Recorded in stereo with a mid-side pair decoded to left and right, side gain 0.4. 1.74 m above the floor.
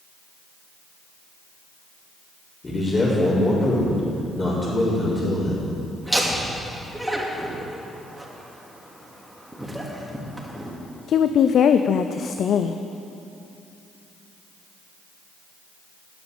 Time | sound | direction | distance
2.6 | a man speaking | 30° left | 5 m
6.0 | laughter | 5° right | 3.5 m
11.1 | a woman speaking | 65° left | 0.5 m